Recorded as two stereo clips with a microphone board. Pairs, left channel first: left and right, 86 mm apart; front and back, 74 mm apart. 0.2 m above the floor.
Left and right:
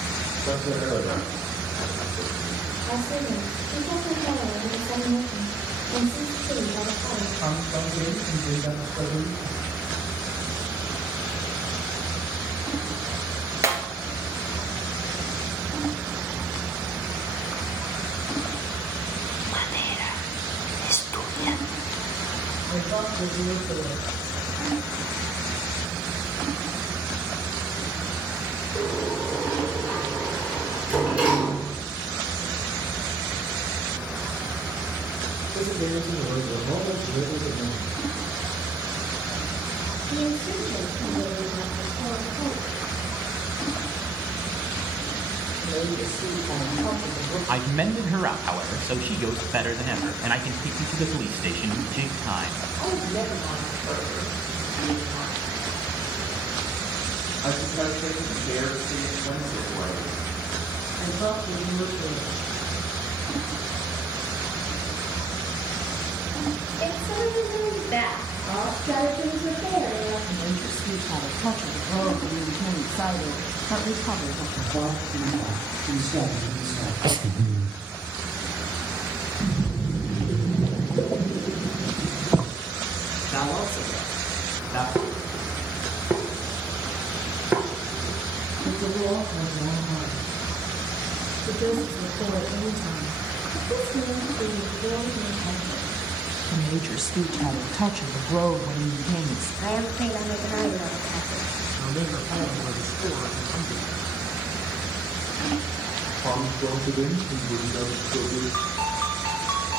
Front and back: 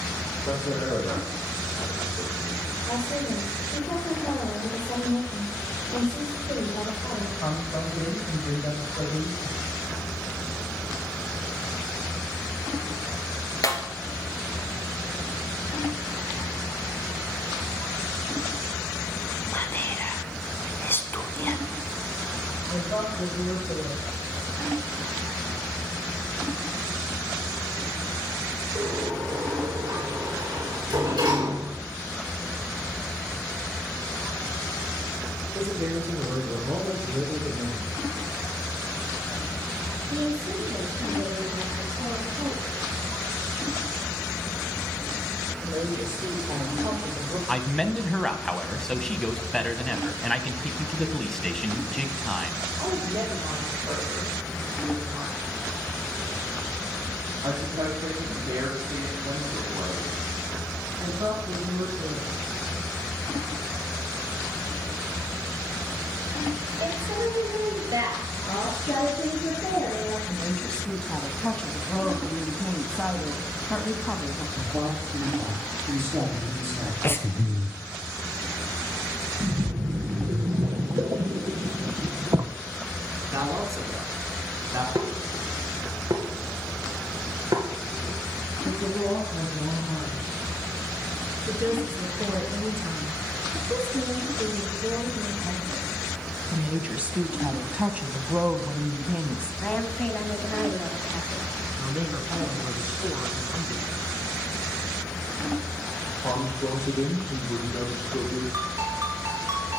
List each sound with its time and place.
0.3 s a man speaking: 45° right, 6 m; by 2.7 s 35° right, 3 m
2.9 s a woman speaking: 10° right, 3.5 m
7.4 s a man speaking: 45° right, 7 m
13.6 s breaking glass: 35° right, 2 m
19.5 s whispering: 45° left, 1.3 m
22.7 s a woman speaking: 60° right, 5 m
28.8 s a sliding door: 165° right, 7.5 m
35.5 s a man speaking: 130° right, 4.5 m
40.1 s a woman speaking: 170° left, 2.5 m
45.6 s a woman speaking: 165° right, 7 m
47.5 s a man speaking: 75° right, 1.0 m
52.8 s a woman speaking: 160° right, 6.5 m
57.4 s a woman speaking: 175° right, 6 m
61.0 s a woman speaking: 155° left, 3.5 m
66.8 s a woman speaking: 160° left, 3.5 m
68.5 s a woman speaking: 5° right, 5 m
70.3 s a woman speaking: 40° left, 1.1 m
74.5 s a man speaking: 130° right, 4 m
77.0 s breathing: 60° right, 1.0 m
79.4 s a splash: straight behind, 0.7 m
83.3 s a man speaking: 155° left, 2.0 m
85.0 s dishes clattering: 160° right, 1.8 m
88.6 s a woman speaking: 55° right, 3 m
91.5 s a woman speaking: 125° right, 2.5 m
96.5 s a woman speaking: 165° right, 1.0 m
99.6 s a woman speaking: 40° left, 1.4 m
101.8 s a man speaking: 130° right, 1.4 m
106.2 s a man speaking: 50° right, 5 m
108.5 s a ringtone: 150° left, 2 m